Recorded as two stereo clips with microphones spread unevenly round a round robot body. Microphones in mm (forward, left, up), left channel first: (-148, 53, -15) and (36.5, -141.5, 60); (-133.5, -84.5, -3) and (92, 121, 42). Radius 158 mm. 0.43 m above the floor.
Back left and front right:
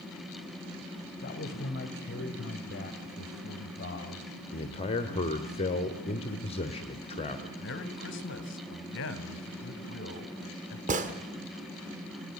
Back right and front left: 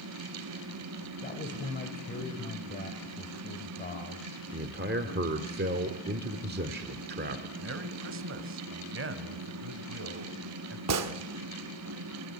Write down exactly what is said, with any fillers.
That was when I carried my back for forty-five. The entire herd fell into the possession of the trapper. Merry Christmas again.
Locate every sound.
1.2 s a man speaking: 165° left, 2.0 m
4.5 s a man speaking: 95° left, 1.2 m
7.6 s a man speaking: 90° left, 2 m
10.9 s a gunshot: 25° left, 1.3 m